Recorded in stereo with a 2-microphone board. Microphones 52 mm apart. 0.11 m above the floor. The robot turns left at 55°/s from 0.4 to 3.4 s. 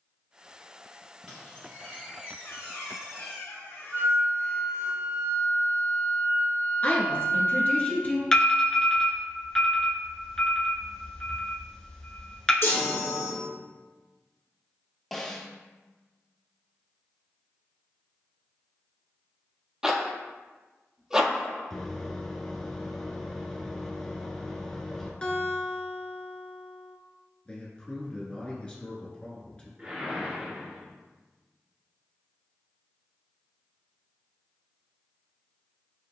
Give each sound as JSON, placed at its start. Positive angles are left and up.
{"t": 1.3, "sound": "a squeak", "azimuth_deg": -175, "distance_m": 1.9}
{"t": 3.9, "sound": "a flute", "side_deg": -50, "distance_m": 0.7}
{"t": 6.8, "sound": "a woman speaking", "side_deg": 35, "distance_m": 1.3}
{"t": 8.3, "sound": "an alarm", "side_deg": 20, "distance_m": 1.1}
{"t": 12.6, "sound": "a chime", "side_deg": 55, "distance_m": 1.5}
{"t": 15.1, "sound": "a snare drum", "side_deg": 0, "distance_m": 0.8}
{"t": 19.8, "sound": "a zipper", "side_deg": -15, "distance_m": 0.7}
{"t": 21.7, "sound": "a microwave", "side_deg": 10, "distance_m": 0.9}
{"t": 25.2, "sound": "a guitar", "side_deg": 20, "distance_m": 0.7}
{"t": 27.4, "sound": "a man speaking", "side_deg": 20, "distance_m": 1.2}
{"t": 29.8, "sound": "a whoosh", "side_deg": -20, "distance_m": 1.3}